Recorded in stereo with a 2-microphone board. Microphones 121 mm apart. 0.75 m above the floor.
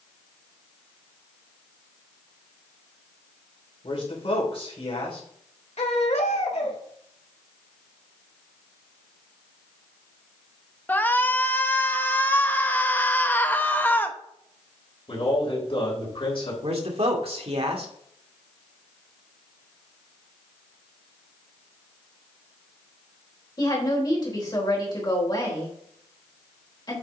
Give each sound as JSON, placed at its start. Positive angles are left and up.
{"t": 3.8, "sound": "a man speaking", "side_deg": 55, "distance_m": 3.0}
{"t": 5.8, "sound": "a baby crying", "side_deg": 60, "distance_m": 1.5}
{"t": 10.9, "sound": "a shout", "side_deg": 15, "distance_m": 0.8}
{"t": 15.1, "sound": "a man speaking", "side_deg": 45, "distance_m": 4.0}
{"t": 16.6, "sound": "a man speaking", "side_deg": -55, "distance_m": 2.0}
{"t": 23.6, "sound": "a woman speaking", "side_deg": 35, "distance_m": 3.5}